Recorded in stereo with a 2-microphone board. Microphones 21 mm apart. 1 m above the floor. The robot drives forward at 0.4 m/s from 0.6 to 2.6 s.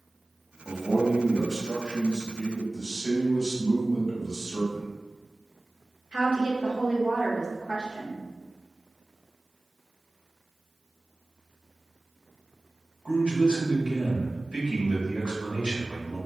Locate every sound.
0.7 s a man speaking: 5° right (ahead or behind), 0.8 m
6.1 s a woman speaking: 60° right (ahead or behind), 1.1 m
13.1 s a man speaking: 70° right (ahead or behind), 1.1 m